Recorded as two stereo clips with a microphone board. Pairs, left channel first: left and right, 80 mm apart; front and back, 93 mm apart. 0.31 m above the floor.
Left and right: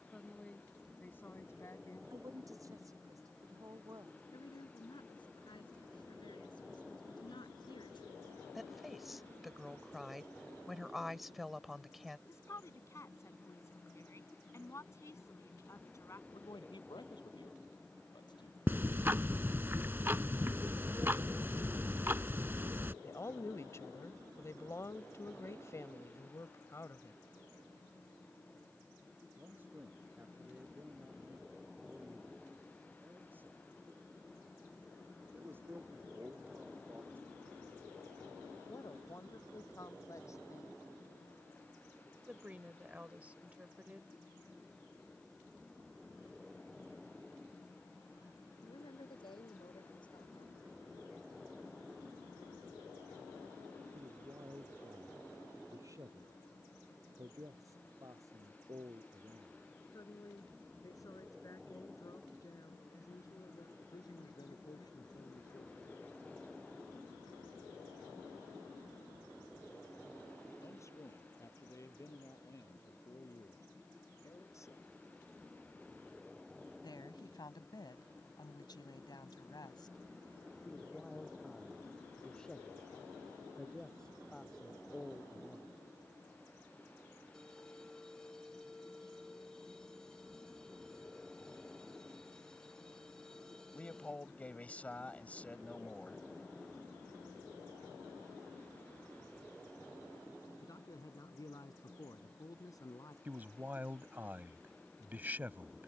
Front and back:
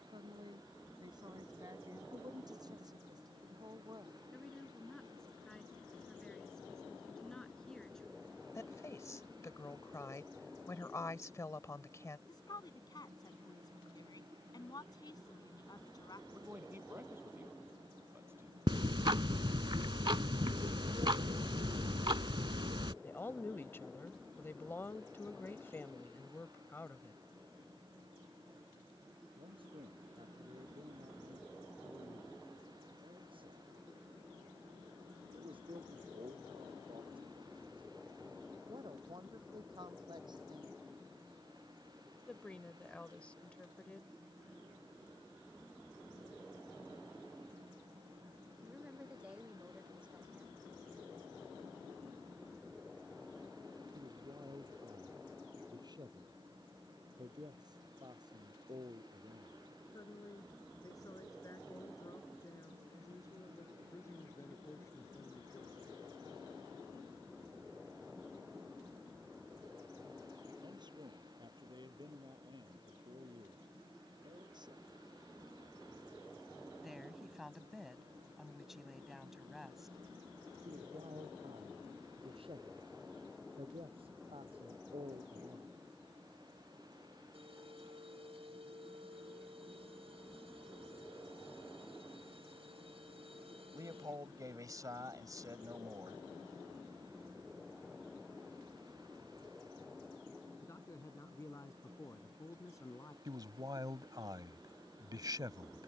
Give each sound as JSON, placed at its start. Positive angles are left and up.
{"t": 0.1, "sound": "a woman speaking", "azimuth_deg": 175}
{"t": 2.1, "sound": "a woman speaking", "azimuth_deg": -135}
{"t": 4.3, "sound": "a woman speaking", "azimuth_deg": 85}
{"t": 8.6, "sound": "a woman speaking", "azimuth_deg": 0}
{"t": 12.3, "sound": "a woman speaking", "azimuth_deg": 40}
{"t": 16.3, "sound": "a man speaking", "azimuth_deg": 115}
{"t": 18.7, "sound": "ticking", "azimuth_deg": -150}
{"t": 23.0, "sound": "a woman speaking", "azimuth_deg": 55}
{"t": 29.4, "sound": "a man speaking", "azimuth_deg": -155}
{"t": 35.3, "sound": "a man speaking", "azimuth_deg": -155}
{"t": 38.7, "sound": "a woman speaking", "azimuth_deg": 140}
{"t": 42.3, "sound": "a woman speaking", "azimuth_deg": -55}
{"t": 48.6, "sound": "a woman speaking", "azimuth_deg": 105}
{"t": 53.9, "sound": "a man speaking", "azimuth_deg": -140}
{"t": 59.9, "sound": "a woman speaking", "azimuth_deg": 50}
{"t": 63.8, "sound": "a man speaking", "azimuth_deg": 60}
{"t": 70.6, "sound": "a man speaking", "azimuth_deg": 145}
{"t": 76.8, "sound": "a woman speaking", "azimuth_deg": 95}
{"t": 80.7, "sound": "a man speaking", "azimuth_deg": 170}
{"t": 87.3, "sound": "an alarm", "azimuth_deg": 175}
{"t": 93.7, "sound": "a man speaking", "azimuth_deg": 155}
{"t": 100.6, "sound": "a man speaking", "azimuth_deg": 55}
{"t": 103.2, "sound": "a man speaking", "azimuth_deg": -150}